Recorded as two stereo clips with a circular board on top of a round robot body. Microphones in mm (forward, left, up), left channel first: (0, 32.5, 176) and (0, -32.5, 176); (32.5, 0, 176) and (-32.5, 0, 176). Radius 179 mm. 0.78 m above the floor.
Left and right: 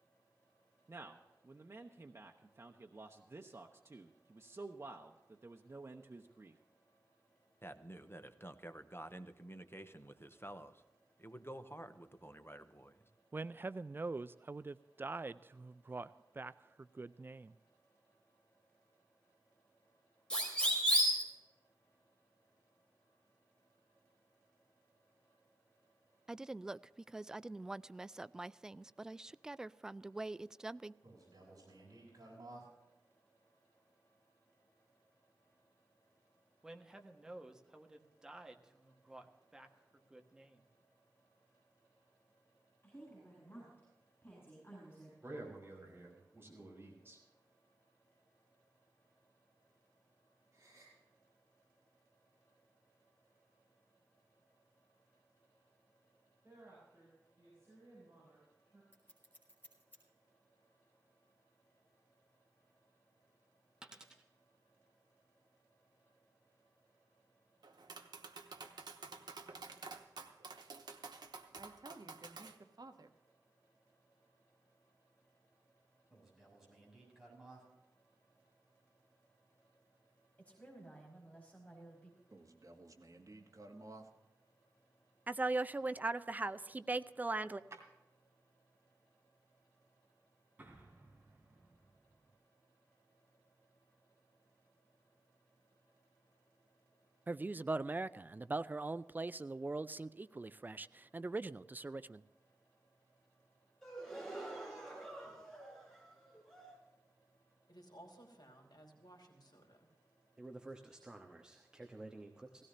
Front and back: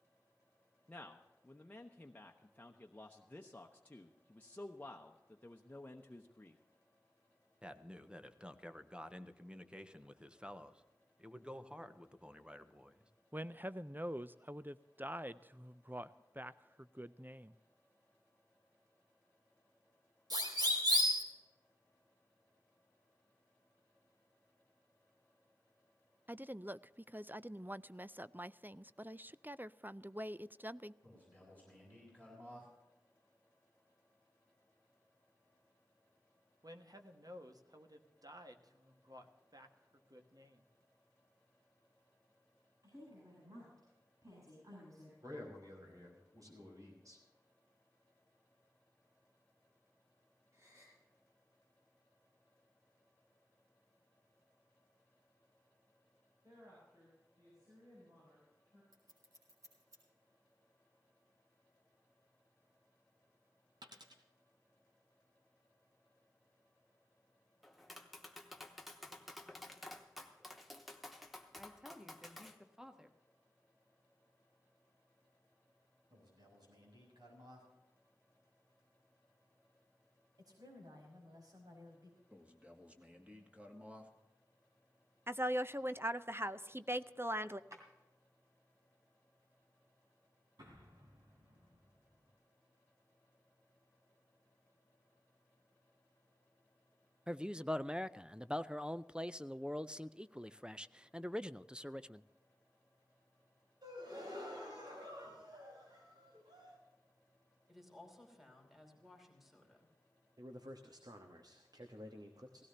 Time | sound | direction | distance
0.9 | a man speaking | 60° right | 1.1 m
7.6 | a man speaking | 110° left | 1.2 m
13.3 | a man speaking | 135° right | 0.5 m
20.3 | a siren | 165° left | 4 m
26.3 | a woman speaking | 165° right | 0.5 m
31.0 | a man speaking | 115° right | 6.5 m
36.6 | a man speaking | 170° right | 1.7 m
42.8 | a woman speaking | 150° left | 8.5 m
45.2 | a man speaking | 145° right | 5.5 m
50.5 | a gasp | 135° right | 6.5 m
56.4 | a woman speaking | 150° right | 7.5 m
58.9 | scissors | 150° left | 4.5 m
63.8 | a dropped coin | 170° right | 0.7 m
67.6 | tapping | 90° right | 0.9 m
71.6 | a woman speaking | 100° right | 1.2 m
76.1 | a man speaking | 175° right | 7 m
80.4 | a woman speaking | 160° left | 5 m
82.3 | a man speaking | 110° right | 2.5 m
85.3 | a woman speaking | 145° right | 0.8 m
87.7 | a drawer | 135° right | 2.5 m
90.6 | an explosion | 155° right | 3.5 m
97.3 | a man speaking | 120° right | 0.7 m
103.8 | a gasp | 175° left | 4.5 m
107.7 | a woman speaking | 90° left | 3 m
110.4 | a man speaking | 170° right | 1.2 m